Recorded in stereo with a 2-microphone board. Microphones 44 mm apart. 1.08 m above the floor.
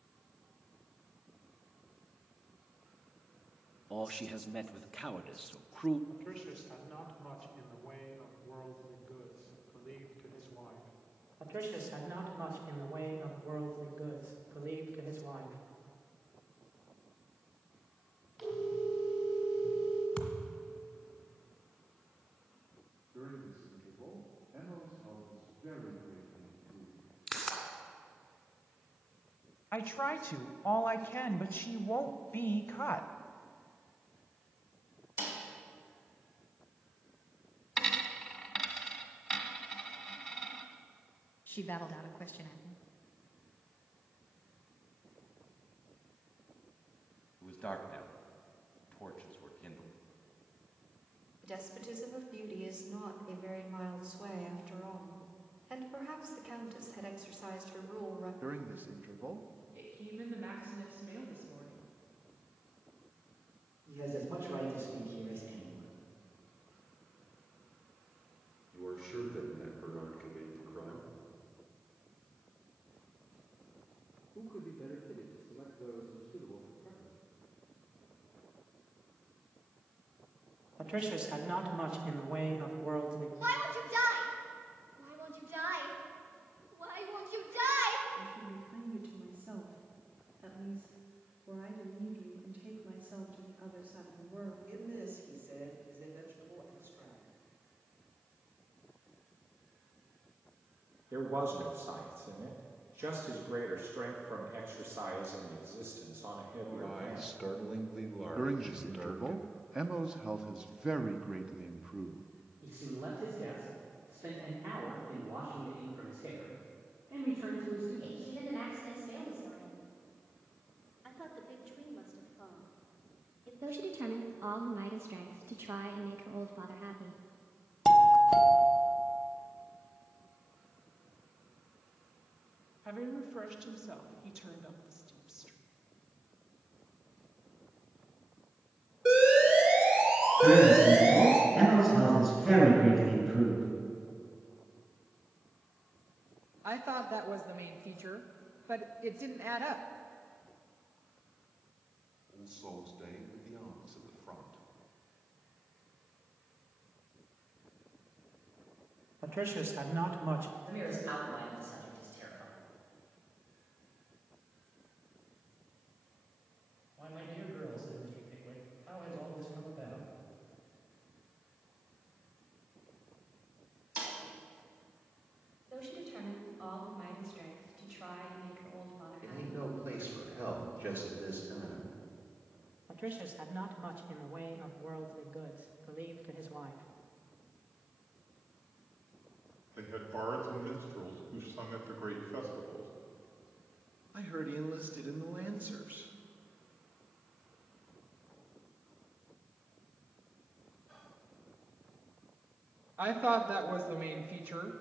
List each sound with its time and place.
3.9 s a man speaking: 5° left (ahead or behind), 0.6 m
6.1 s a man speaking: centre (ahead or behind), 1.9 m
11.4 s a man speaking: 60° right (ahead or behind), 2 m
18.4 s a phone ringing: 15° right (ahead or behind), 4.5 m
20.2 s a thud: 20° left (ahead or behind), 1.3 m
23.1 s a man speaking: 50° right (ahead or behind), 2.5 m
27.3 s a pop: centre (ahead or behind), 1.9 m
29.7 s a woman speaking: 55° left (ahead or behind), 0.6 m
35.2 s a snare drum: 70° right (ahead or behind), 3 m
37.8 s a dropped coin: 5° left (ahead or behind), 1.2 m
41.5 s a woman speaking: 50° left (ahead or behind), 0.8 m
47.4 s a man speaking: 30° left (ahead or behind), 1.3 m
51.4 s a woman speaking: 25° right (ahead or behind), 2.0 m
58.4 s a man speaking: 45° right (ahead or behind), 0.8 m
59.8 s a woman speaking: 50° right (ahead or behind), 2 m
63.9 s a man speaking: 70° right (ahead or behind), 3.5 m
68.7 s a man speaking: 5° right (ahead or behind), 3.5 m
74.3 s a man speaking: 25° left (ahead or behind), 2.5 m
80.8 s a man speaking: 20° right (ahead or behind), 1.7 m
83.4 s a shout: 60° right (ahead or behind), 1.3 m
88.2 s a woman speaking: 45° right (ahead or behind), 1.8 m
94.7 s a woman speaking: 60° right (ahead or behind), 2.5 m
101.1 s a man speaking: 75° right (ahead or behind), 1.4 m
106.6 s a man speaking: 15° right (ahead or behind), 1.3 m
108.4 s a man speaking: 20° right (ahead or behind), 0.6 m
112.6 s a man speaking: 60° right (ahead or behind), 2.5 m
118.0 s a woman speaking: 30° right (ahead or behind), 4.5 m
121.0 s a woman speaking: 15° right (ahead or behind), 2.5 m
123.6 s a woman speaking: 70° right (ahead or behind), 1.0 m
127.8 s a doorbell: centre (ahead or behind), 1.1 m
132.8 s a woman speaking: 10° right (ahead or behind), 1.4 m
139.1 s an alarm: 15° right (ahead or behind), 4.5 m
140.4 s a man speaking: 15° right (ahead or behind), 6 m
146.6 s a woman speaking: 70° right (ahead or behind), 0.8 m
152.3 s a man speaking: 20° right (ahead or behind), 2.0 m
159.2 s a man speaking: 70° right (ahead or behind), 1.5 m
160.6 s a man speaking: 75° right (ahead or behind), 5 m
167.0 s a man speaking: 30° right (ahead or behind), 6.5 m
174.0 s a snare drum: 25° right (ahead or behind), 3.5 m
175.7 s a woman speaking: 20° right (ahead or behind), 4 m
179.2 s a man speaking: 55° right (ahead or behind), 3 m
182.9 s a man speaking: 40° right (ahead or behind), 1.3 m
189.8 s a man speaking: 85° right, 2 m
194.1 s a man speaking: 45° right (ahead or behind), 1.2 m
200.9 s whispering: centre (ahead or behind), 1.6 m
203.0 s a woman speaking: 45° right (ahead or behind), 1.2 m